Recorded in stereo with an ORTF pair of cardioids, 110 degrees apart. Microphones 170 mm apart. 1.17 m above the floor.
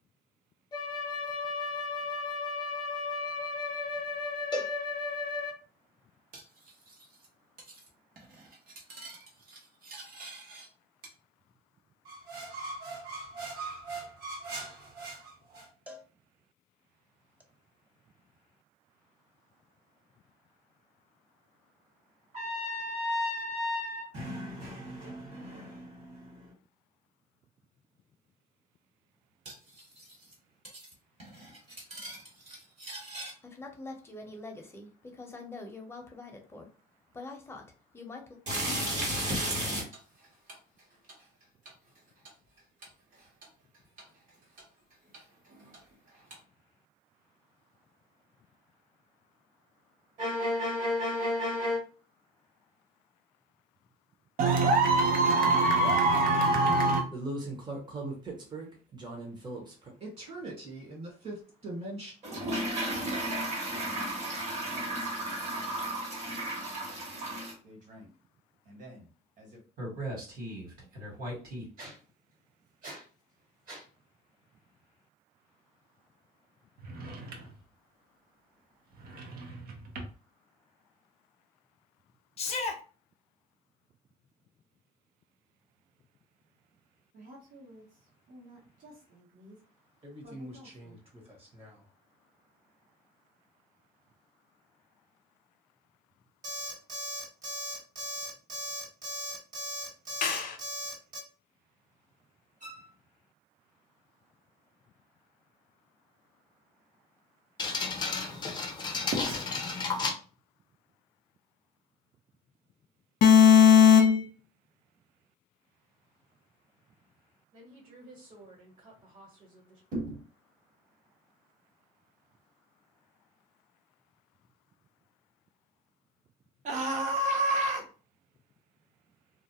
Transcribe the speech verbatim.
I've not left you any legacy because I know you're well provided for, but I thought you might... The Lewis and Clark Club of Pittsburgh, John M. Phillips. Eternity in the fifth dimension. They drank, and then, as if her breast heaved and her white teeth. Perhaps her words were not just like these. Everything was changed with us now. Then he drew his sword and cut the hostage of the... Ah!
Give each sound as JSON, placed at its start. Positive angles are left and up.
{"t": 0.7, "sound": "a flute", "azimuth_deg": 25, "distance_m": 0.6}
{"t": 4.5, "sound": "a cowbell", "azimuth_deg": 25, "distance_m": 0.7}
{"t": 6.3, "sound": "cutlery clinking", "azimuth_deg": -60, "distance_m": 0.9}
{"t": 12.1, "sound": "a squeak", "azimuth_deg": -70, "distance_m": 1.4}
{"t": 15.9, "sound": "a cowbell", "azimuth_deg": -10, "distance_m": 0.5}
{"t": 22.3, "sound": "a trumpet", "azimuth_deg": -45, "distance_m": 1.0}
{"t": 24.1, "sound": "knocking", "azimuth_deg": -45, "distance_m": 1.6}
{"t": 29.4, "sound": "cutlery clinking", "azimuth_deg": -45, "distance_m": 1.6}
{"t": 33.4, "sound": "a woman speaking", "azimuth_deg": 15, "distance_m": 0.7}
{"t": 38.5, "sound": "boiling", "azimuth_deg": -45, "distance_m": 1.3}
{"t": 39.9, "sound": "ticking", "azimuth_deg": -55, "distance_m": 1.1}
{"t": 50.2, "sound": "a violin", "azimuth_deg": -50, "distance_m": 1.5}
{"t": 54.4, "sound": "a clap", "azimuth_deg": -60, "distance_m": 0.6}
{"t": 57.1, "sound": "a man speaking", "azimuth_deg": -25, "distance_m": 0.8}
{"t": 60.0, "sound": "a woman speaking", "azimuth_deg": -40, "distance_m": 1.5}
{"t": 62.2, "sound": "a toilet flushing", "azimuth_deg": -45, "distance_m": 1.2}
{"t": 67.6, "sound": "a man speaking", "azimuth_deg": -50, "distance_m": 1.5}
{"t": 69.8, "sound": "a man speaking", "azimuth_deg": -60, "distance_m": 1.4}
{"t": 71.8, "sound": "a whoosh", "azimuth_deg": -55, "distance_m": 1.4}
{"t": 76.8, "sound": "a drawer", "azimuth_deg": -65, "distance_m": 0.7}
{"t": 82.4, "sound": "a shout", "azimuth_deg": 35, "distance_m": 0.8}
{"t": 87.1, "sound": "a woman speaking", "azimuth_deg": -60, "distance_m": 1.1}
{"t": 90.0, "sound": "a man speaking", "azimuth_deg": -40, "distance_m": 1.1}
{"t": 96.4, "sound": "an alarm clock", "azimuth_deg": -45, "distance_m": 1.5}
{"t": 100.2, "sound": "a clap", "azimuth_deg": 55, "distance_m": 0.6}
{"t": 102.6, "sound": "a violin", "azimuth_deg": -50, "distance_m": 1.0}
{"t": 107.6, "sound": "dripping", "azimuth_deg": 25, "distance_m": 0.6}
{"t": 109.1, "sound": "writing", "azimuth_deg": -60, "distance_m": 1.0}
{"t": 113.2, "sound": "an alarm", "azimuth_deg": 55, "distance_m": 0.9}
{"t": 117.5, "sound": "a woman speaking", "azimuth_deg": -50, "distance_m": 1.4}
{"t": 119.9, "sound": "a thud", "azimuth_deg": -55, "distance_m": 1.5}
{"t": 126.7, "sound": "a scream", "azimuth_deg": -50, "distance_m": 0.9}